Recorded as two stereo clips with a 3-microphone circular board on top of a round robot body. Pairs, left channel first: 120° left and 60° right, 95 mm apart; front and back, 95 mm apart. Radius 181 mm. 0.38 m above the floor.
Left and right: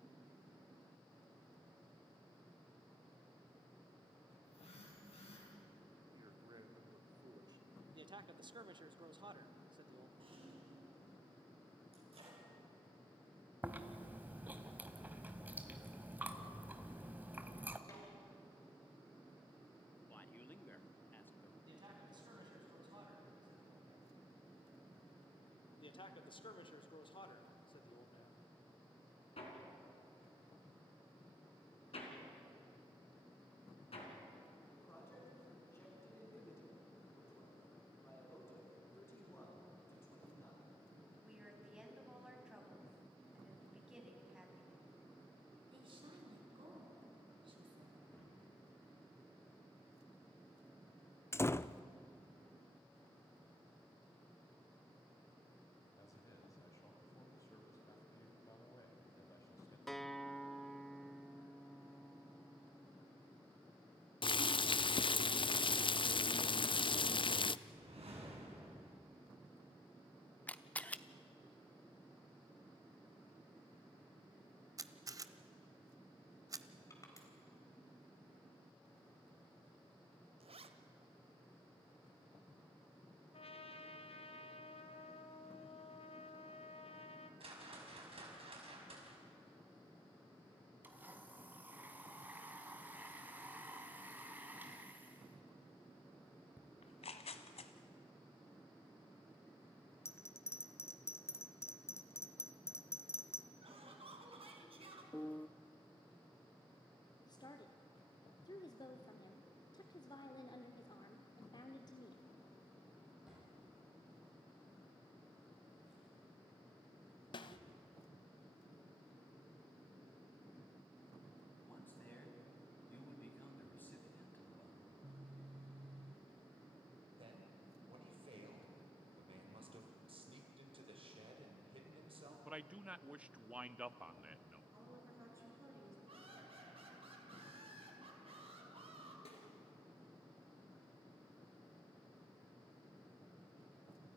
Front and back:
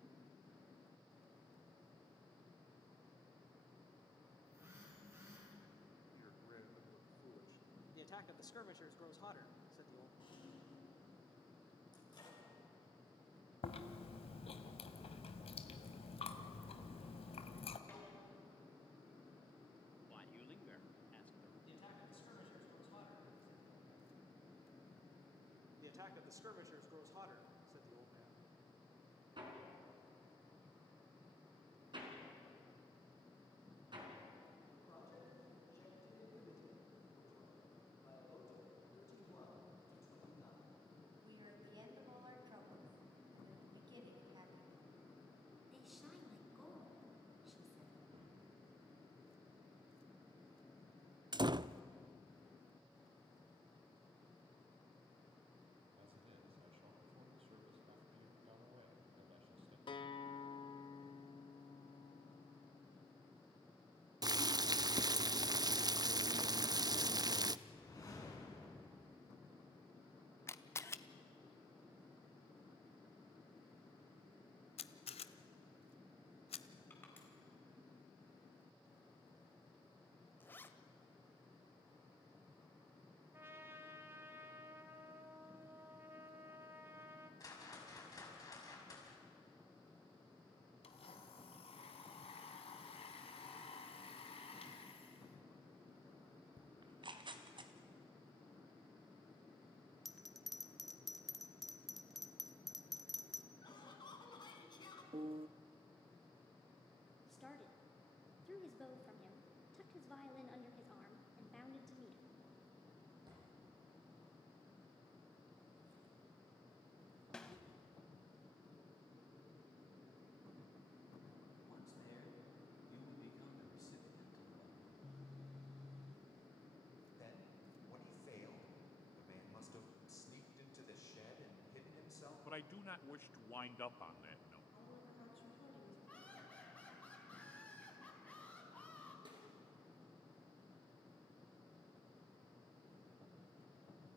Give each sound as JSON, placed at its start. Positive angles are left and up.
{"t": 4.5, "sound": "a phone buzzing", "azimuth_deg": 115, "distance_m": 5.5}
{"t": 6.1, "sound": "a man speaking", "azimuth_deg": -30, "distance_m": 1.9}
{"t": 7.9, "sound": "a man speaking", "azimuth_deg": -40, "distance_m": 1.2}
{"t": 10.2, "sound": "a rattle", "azimuth_deg": -35, "distance_m": 4.5}
{"t": 11.9, "sound": "a microwave", "azimuth_deg": -45, "distance_m": 6.5}
{"t": 13.6, "sound": "chewing", "azimuth_deg": 15, "distance_m": 1.2}
{"t": 17.9, "sound": "a snare drum", "azimuth_deg": 65, "distance_m": 6.0}
{"t": 20.1, "sound": "a man speaking", "azimuth_deg": 65, "distance_m": 1.2}
{"t": 21.6, "sound": "a man speaking", "azimuth_deg": -20, "distance_m": 4.0}
{"t": 25.8, "sound": "a man speaking", "azimuth_deg": 130, "distance_m": 1.9}
{"t": 29.4, "sound": "hammering", "azimuth_deg": 140, "distance_m": 4.0}
{"t": 34.7, "sound": "a man speaking", "azimuth_deg": 55, "distance_m": 4.5}
{"t": 41.2, "sound": "a woman speaking", "azimuth_deg": -140, "distance_m": 4.0}
{"t": 45.7, "sound": "a woman speaking", "azimuth_deg": -90, "distance_m": 5.5}
{"t": 48.1, "sound": "a thud", "azimuth_deg": -175, "distance_m": 9.0}
{"t": 51.3, "sound": "a door slam", "azimuth_deg": 175, "distance_m": 0.6}
{"t": 56.0, "sound": "a man speaking", "azimuth_deg": 175, "distance_m": 3.0}
{"t": 59.9, "sound": "a guitar", "azimuth_deg": 35, "distance_m": 0.8}
{"t": 64.2, "sound": "boiling", "azimuth_deg": 140, "distance_m": 0.6}
{"t": 67.7, "sound": "a whoosh", "azimuth_deg": -55, "distance_m": 5.0}
{"t": 70.5, "sound": "a camera shutter", "azimuth_deg": 50, "distance_m": 1.0}
{"t": 74.8, "sound": "a camera shutter", "azimuth_deg": -5, "distance_m": 0.9}
{"t": 76.9, "sound": "crushing", "azimuth_deg": 65, "distance_m": 3.5}
{"t": 80.4, "sound": "a zipper", "azimuth_deg": -70, "distance_m": 1.2}
{"t": 83.3, "sound": "a trumpet", "azimuth_deg": 115, "distance_m": 1.5}
{"t": 87.4, "sound": "a whoosh", "azimuth_deg": -50, "distance_m": 5.0}
{"t": 90.8, "sound": "a blender", "azimuth_deg": 10, "distance_m": 2.5}
{"t": 96.8, "sound": "tearing paper", "azimuth_deg": 140, "distance_m": 1.0}
{"t": 100.0, "sound": "a bell", "azimuth_deg": 90, "distance_m": 1.4}
{"t": 103.6, "sound": "laughter", "azimuth_deg": -40, "distance_m": 4.5}
{"t": 105.1, "sound": "a piano", "azimuth_deg": -165, "distance_m": 0.5}
{"t": 107.3, "sound": "a woman speaking", "azimuth_deg": 85, "distance_m": 1.4}
{"t": 113.3, "sound": "a drawer", "azimuth_deg": -140, "distance_m": 8.5}
{"t": 117.3, "sound": "a snare drum", "azimuth_deg": 80, "distance_m": 0.6}
{"t": 121.7, "sound": "a man speaking", "azimuth_deg": 50, "distance_m": 4.5}
{"t": 124.8, "sound": "a phone buzzing", "azimuth_deg": -90, "distance_m": 0.7}
{"t": 127.2, "sound": "a man speaking", "azimuth_deg": -50, "distance_m": 3.0}
{"t": 132.4, "sound": "a man speaking", "azimuth_deg": 0, "distance_m": 0.9}
{"t": 134.7, "sound": "a woman speaking", "azimuth_deg": 0, "distance_m": 7.0}
{"t": 136.1, "sound": "laughter", "azimuth_deg": -75, "distance_m": 5.0}
{"t": 139.2, "sound": "a snare drum", "azimuth_deg": 140, "distance_m": 4.0}